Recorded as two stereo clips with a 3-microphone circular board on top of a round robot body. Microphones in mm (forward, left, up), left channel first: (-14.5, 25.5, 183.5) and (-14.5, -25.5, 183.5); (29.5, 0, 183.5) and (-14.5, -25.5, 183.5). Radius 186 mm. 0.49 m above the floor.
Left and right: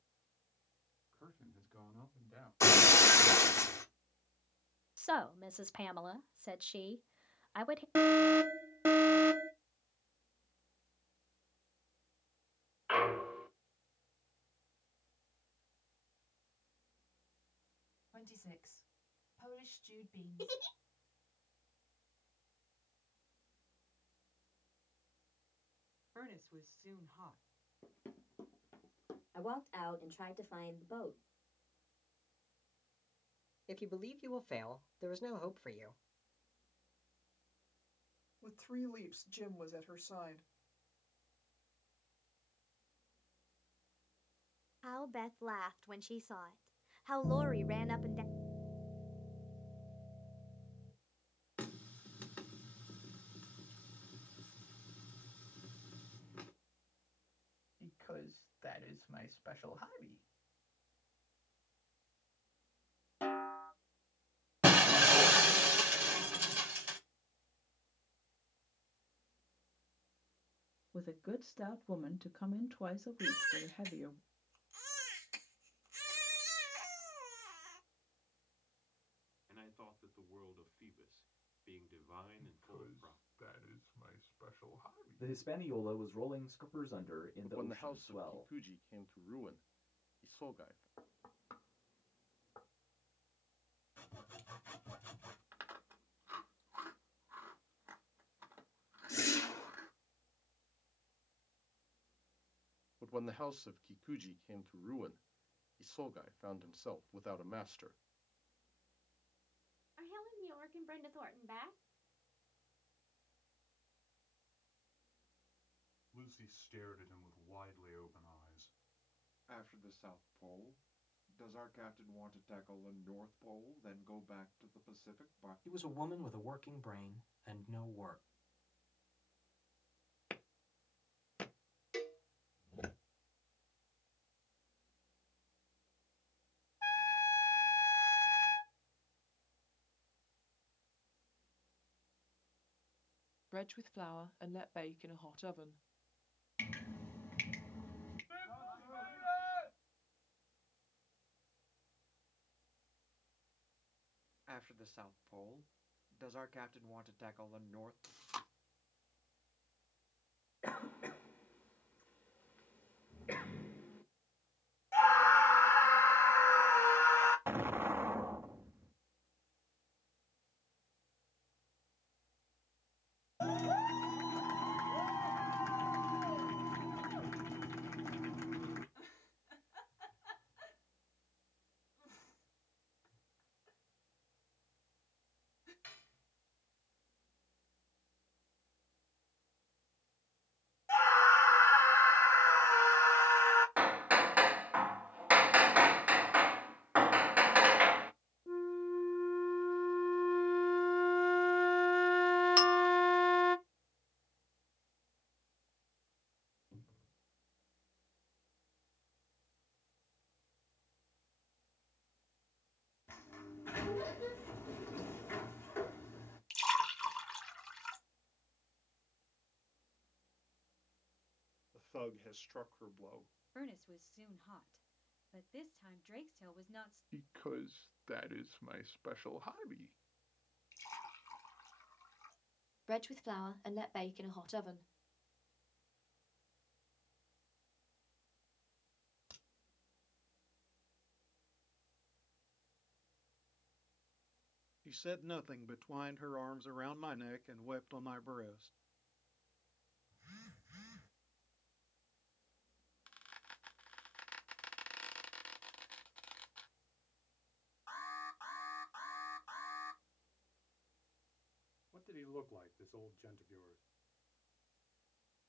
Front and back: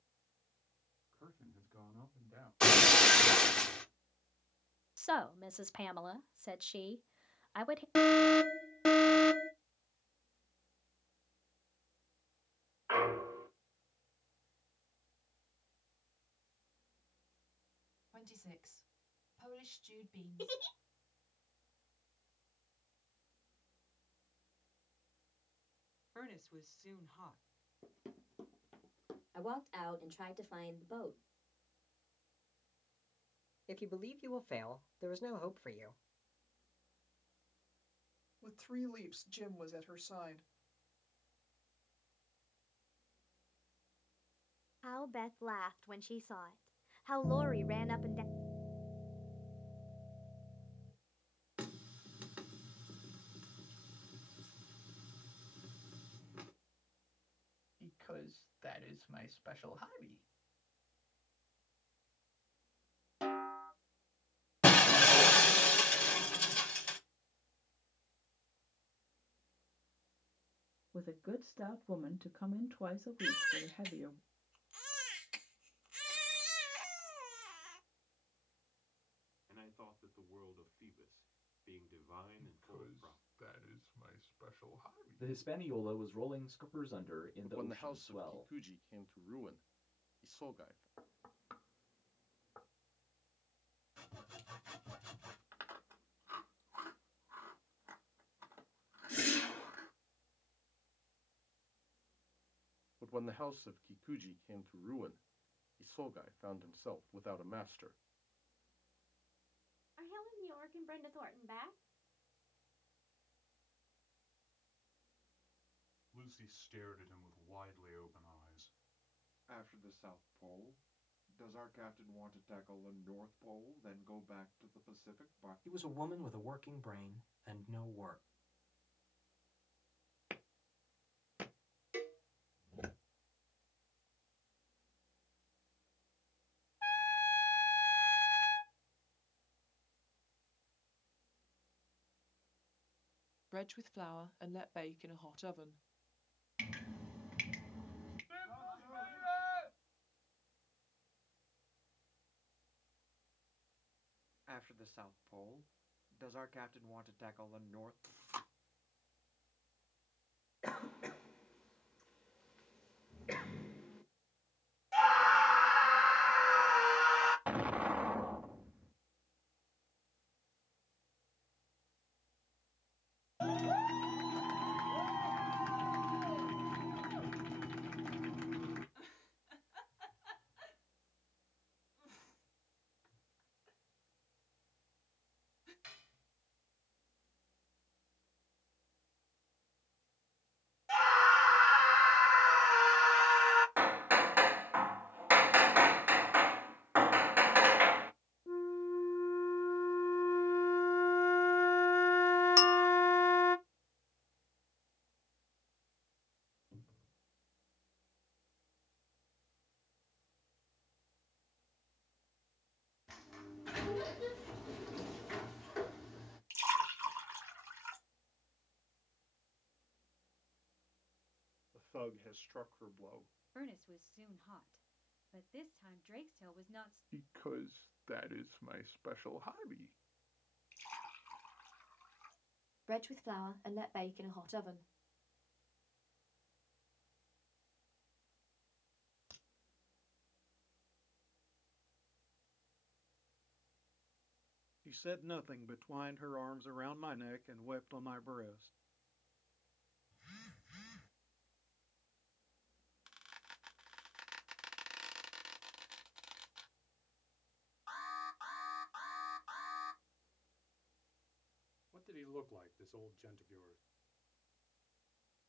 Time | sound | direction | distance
1.1 | a man speaking | 145° right | 1.6 m
2.6 | breaking glass | 100° left | 0.9 m
5.0 | a woman speaking | 110° right | 0.9 m
8.0 | an alarm | 50° right | 0.9 m
12.9 | a clunk | 160° right | 1.2 m
18.1 | a woman speaking | 130° left | 3.5 m
20.4 | a giggle | 80° left | 1.5 m
26.1 | a woman speaking | 60° right | 1.5 m
27.8 | running footsteps | 155° left | 0.5 m
29.3 | a woman speaking | 125° left | 2.5 m
33.7 | a man speaking | 35° left | 0.9 m
38.4 | a woman speaking | 105° left | 2 m
44.8 | a woman speaking | 20° right | 0.7 m
47.2 | a piano | 95° left | 3 m
51.6 | a running tap | 145° left | 1.7 m
57.8 | a man speaking | 105° left | 3 m
63.2 | a snare drum | 135° left | 1.9 m
64.6 | breaking glass | 40° right | 0.6 m
70.9 | a woman speaking | 165° left | 1.3 m
73.2 | a baby crying | 80° right | 1.0 m
79.5 | a man speaking | 135° right | 2 m
82.4 | a man speaking | 130° left | 3.5 m
85.2 | a man speaking | 105° left | 2.5 m
87.4 | a man speaking | 130° left | 0.8 m
91.0 | knocking | 100° left | 1.4 m
94.0 | sawing | 135° left | 1.9 m
95.5 | chewing | 120° right | 1.9 m
99.1 | a whoosh | 90° left | 1.0 m
103.0 | a man speaking | 155° right | 1.1 m
110.0 | a woman speaking | 125° right | 1.7 m
116.1 | a man speaking | 120° left | 3 m
119.5 | a man speaking | 155° left | 1.4 m
125.7 | a man speaking | 150° left | 2.5 m
130.3 | a clap | 155° left | 1.2 m
131.9 | a cowbell | 170° left | 1.7 m
136.8 | a trumpet | 75° left | 0.9 m
143.5 | a woman speaking | 115° left | 0.7 m
146.6 | dripping | 140° left | 1.4 m
148.3 | a shout | 135° left | 3 m
154.5 | a man speaking | 130° right | 1.3 m
158.0 | chewing | 165° right | 1.8 m
160.6 | a cough | 95° left | 1.3 m
164.9 | a scream | 120° left | 3.5 m
167.5 | an explosion | 95° right | 0.6 m
173.4 | a clap | 100° left | 2 m
178.9 | a giggle | 115° left | 2 m
185.8 | cutlery clinking | 140° left | 2.5 m
190.9 | a scream | 120° left | 3 m
193.8 | hammering | 130° right | 0.5 m
198.5 | a flute | 15° left | 0.7 m
202.6 | a bell | 150° right | 1.6 m
206.7 | a cupboard door | 150° left | 1.8 m
213.1 | a sliding door | 120° left | 1.4 m
216.5 | a splash | 170° left | 1.5 m
221.7 | a man speaking | 175° left | 1.6 m
223.6 | a woman speaking | 175° left | 1.3 m
227.1 | a man speaking | 140° right | 0.9 m
230.7 | a splash | 90° left | 0.9 m
232.9 | a woman speaking | 175° left | 1.5 m
239.3 | a crack | 125° right | 2.5 m
244.8 | a man speaking | 145° right | 0.8 m
250.1 | a phone buzzing | 70° right | 1.4 m
253.1 | a squeak | 140° left | 0.9 m
257.9 | an alarm | 125° left | 2.5 m
261.9 | a man speaking | 120° left | 1.5 m